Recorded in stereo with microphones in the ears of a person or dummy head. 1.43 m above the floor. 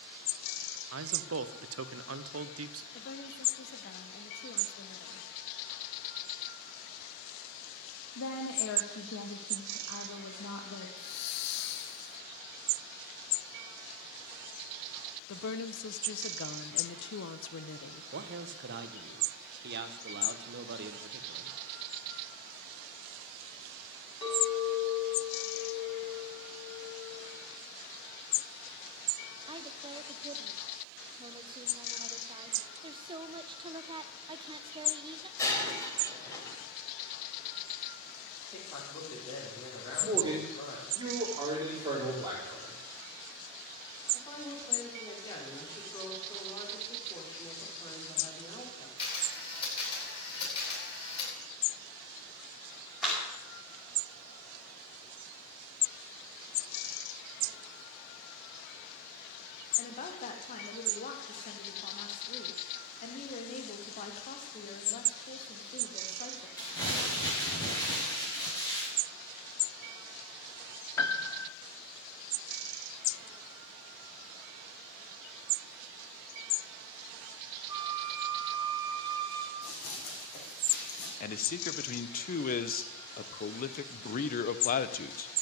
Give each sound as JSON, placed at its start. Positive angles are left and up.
{"t": 0.9, "sound": "a man speaking", "side_deg": -70, "distance_m": 0.9}
{"t": 2.9, "sound": "a woman speaking", "side_deg": 55, "distance_m": 1.7}
{"t": 8.2, "sound": "a woman speaking", "side_deg": 80, "distance_m": 1.7}
{"t": 11.0, "sound": "a hiss", "side_deg": 60, "distance_m": 0.7}
{"t": 15.3, "sound": "a woman speaking", "side_deg": 70, "distance_m": 0.9}
{"t": 18.1, "sound": "a man speaking", "side_deg": -55, "distance_m": 1.2}
{"t": 24.2, "sound": "a clink", "side_deg": 30, "distance_m": 6.0}
{"t": 29.5, "sound": "a woman speaking", "side_deg": -25, "distance_m": 0.9}
{"t": 35.4, "sound": "breaking glass", "side_deg": 20, "distance_m": 2.5}
{"t": 38.5, "sound": "a man speaking", "side_deg": 20, "distance_m": 5.0}
{"t": 40.0, "sound": "a man speaking", "side_deg": -20, "distance_m": 4.5}
{"t": 44.1, "sound": "a woman speaking", "side_deg": 20, "distance_m": 4.0}
{"t": 49.0, "sound": "a camera shutter", "side_deg": 35, "distance_m": 8.5}
{"t": 53.0, "sound": "a clap", "side_deg": 5, "distance_m": 5.5}
{"t": 59.8, "sound": "a woman speaking", "side_deg": 45, "distance_m": 2.5}
{"t": 66.6, "sound": "crumpling", "side_deg": 25, "distance_m": 4.5}
{"t": 71.0, "sound": "a piano", "side_deg": 15, "distance_m": 0.7}
{"t": 77.7, "sound": "a flute", "side_deg": -25, "distance_m": 1.3}
{"t": 79.6, "sound": "running footsteps", "side_deg": 55, "distance_m": 4.0}
{"t": 81.2, "sound": "a man speaking", "side_deg": 45, "distance_m": 0.8}